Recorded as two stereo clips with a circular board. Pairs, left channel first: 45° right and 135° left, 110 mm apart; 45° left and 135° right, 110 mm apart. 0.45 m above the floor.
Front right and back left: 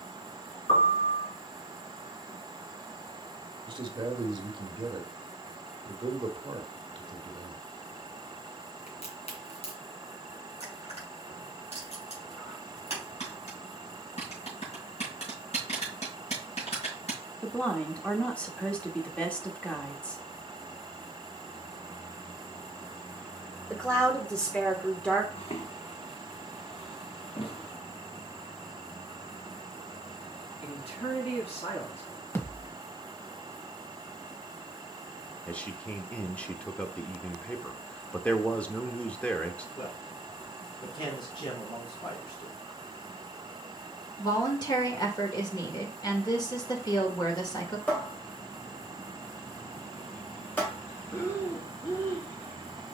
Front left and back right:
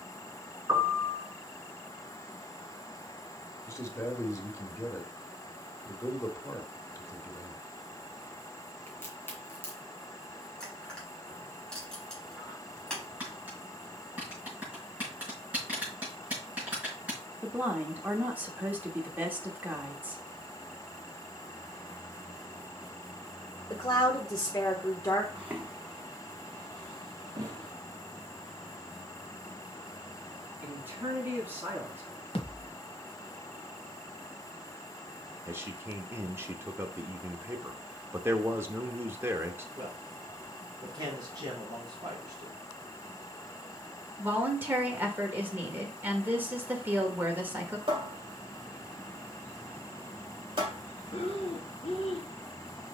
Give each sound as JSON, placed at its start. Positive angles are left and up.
{"t": 0.7, "sound": "a piano", "azimuth_deg": -70, "distance_m": 2.0}
{"t": 3.7, "sound": "a man speaking", "azimuth_deg": 100, "distance_m": 1.3}
{"t": 8.9, "sound": "a crack", "azimuth_deg": -25, "distance_m": 3.0}
{"t": 10.6, "sound": "crushing", "azimuth_deg": -40, "distance_m": 4.0}
{"t": 13.2, "sound": "tapping", "azimuth_deg": -55, "distance_m": 4.5}
{"t": 17.4, "sound": "a woman speaking", "azimuth_deg": -100, "distance_m": 1.2}
{"t": 23.7, "sound": "a woman speaking", "azimuth_deg": 30, "distance_m": 1.0}
{"t": 25.4, "sound": "footsteps", "azimuth_deg": -55, "distance_m": 1.0}
{"t": 30.6, "sound": "a man speaking", "azimuth_deg": -65, "distance_m": 4.5}
{"t": 32.4, "sound": "a thud", "azimuth_deg": 20, "distance_m": 1.3}
{"t": 35.5, "sound": "a man speaking", "azimuth_deg": -105, "distance_m": 0.9}
{"t": 39.8, "sound": "a man speaking", "azimuth_deg": -85, "distance_m": 3.5}
{"t": 44.2, "sound": "a woman speaking", "azimuth_deg": -70, "distance_m": 1.7}
{"t": 47.9, "sound": "a cupboard door", "azimuth_deg": -115, "distance_m": 2.0}
{"t": 51.1, "sound": "breathing", "azimuth_deg": 20, "distance_m": 1.9}